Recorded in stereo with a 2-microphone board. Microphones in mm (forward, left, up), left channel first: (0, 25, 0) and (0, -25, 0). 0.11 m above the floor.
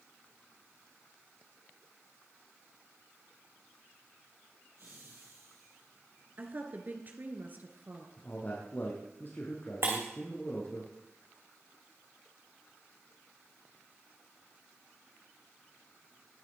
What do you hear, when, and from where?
4.8 s laughter: 60° right (ahead or behind), 3.5 m
6.4 s a woman speaking: 40° right (ahead or behind), 2 m
8.2 s a man speaking: 40° left (ahead or behind), 3.5 m
9.8 s breaking glass: 50° right (ahead or behind), 4 m